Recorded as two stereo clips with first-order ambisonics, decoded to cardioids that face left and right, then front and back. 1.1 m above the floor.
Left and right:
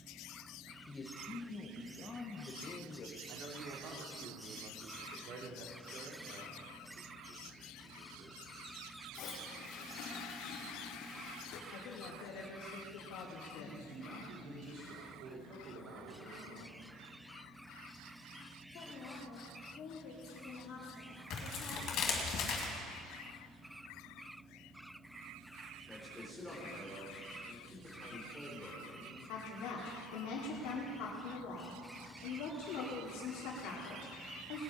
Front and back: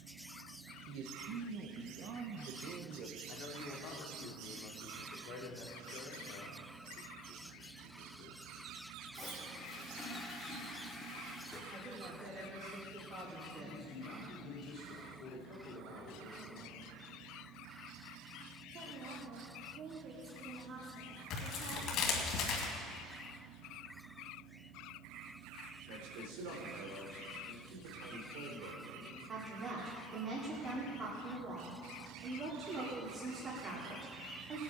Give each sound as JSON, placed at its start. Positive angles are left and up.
{"t": 0.9, "sound": "a man speaking", "azimuth_deg": 160, "distance_m": 1.2}
{"t": 3.3, "sound": "a man speaking", "azimuth_deg": -45, "distance_m": 2.0}
{"t": 9.1, "sound": "a toilet flushing", "azimuth_deg": 75, "distance_m": 1.8}
{"t": 11.7, "sound": "a man speaking", "azimuth_deg": 105, "distance_m": 1.8}
{"t": 13.6, "sound": "a man speaking", "azimuth_deg": -50, "distance_m": 3.5}
{"t": 18.7, "sound": "a woman speaking", "azimuth_deg": 135, "distance_m": 3.0}
{"t": 21.3, "sound": "tearing paper", "azimuth_deg": 45, "distance_m": 2.5}
{"t": 25.9, "sound": "a man speaking", "azimuth_deg": 180, "distance_m": 3.0}
{"t": 29.3, "sound": "a woman speaking", "azimuth_deg": 120, "distance_m": 2.0}